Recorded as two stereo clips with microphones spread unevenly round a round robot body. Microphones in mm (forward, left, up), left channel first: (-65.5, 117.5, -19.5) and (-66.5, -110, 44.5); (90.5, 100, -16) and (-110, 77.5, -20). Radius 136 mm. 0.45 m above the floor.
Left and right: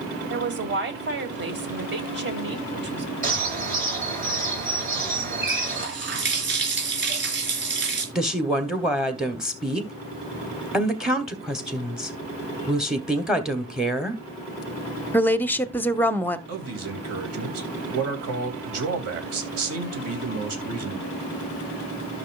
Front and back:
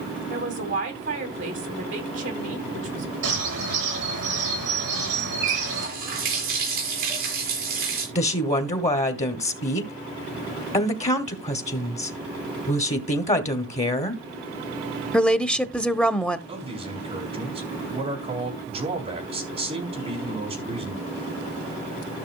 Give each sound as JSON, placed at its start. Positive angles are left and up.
{"t": 0.3, "sound": "a woman speaking", "azimuth_deg": -130, "distance_m": 2.5}
{"t": 3.2, "sound": "a bird", "azimuth_deg": -140, "distance_m": 7.5}
{"t": 5.4, "sound": "a running tap", "azimuth_deg": -130, "distance_m": 4.0}
{"t": 8.2, "sound": "a woman speaking", "azimuth_deg": 20, "distance_m": 1.4}
{"t": 15.1, "sound": "a woman speaking", "azimuth_deg": 85, "distance_m": 0.7}
{"t": 16.5, "sound": "a man speaking", "azimuth_deg": -105, "distance_m": 3.5}